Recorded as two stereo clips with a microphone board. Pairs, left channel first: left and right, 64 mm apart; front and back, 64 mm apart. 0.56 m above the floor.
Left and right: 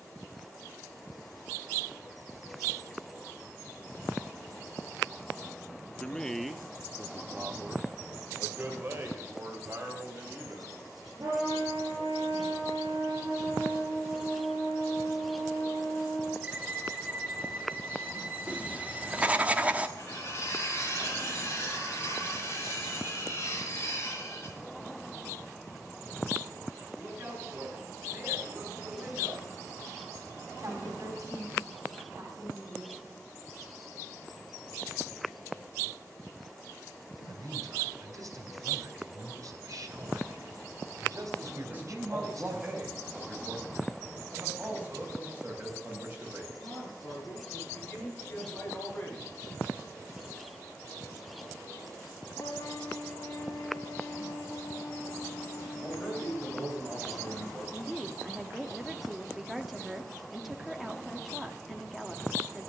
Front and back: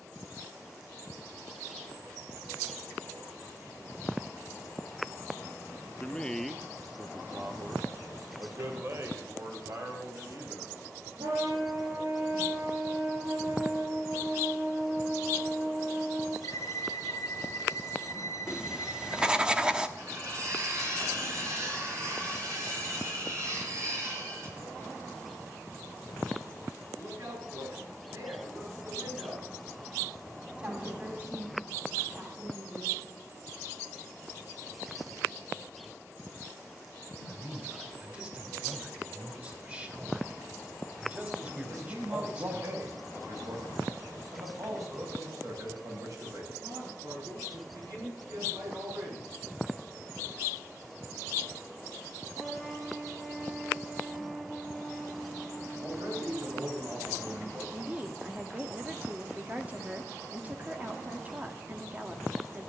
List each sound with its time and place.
6.0 s a man speaking: 35° left, 0.8 m; by 10.7 s 140° right, 3.5 m
11.2 s a trumpet: 135° right, 8 m
16.4 s a violin: 25° right, 1.6 m
18.5 s writing: 120° right, 0.9 m
20.0 s cutlery clinking: 140° left, 5 m
27.0 s a man speaking: 140° right, 9 m
30.6 s a woman speaking: 125° right, 3.5 m
37.2 s a man speaking: 115° right, 3 m
41.7 s a man speaking: 150° right, 4.5 m
46.6 s a man speaking: 160° left, 8 m
52.3 s a trumpet: 90° left, 3 m
55.8 s a man speaking: 170° left, 8.5 m
57.7 s a woman speaking: 170° right, 1.3 m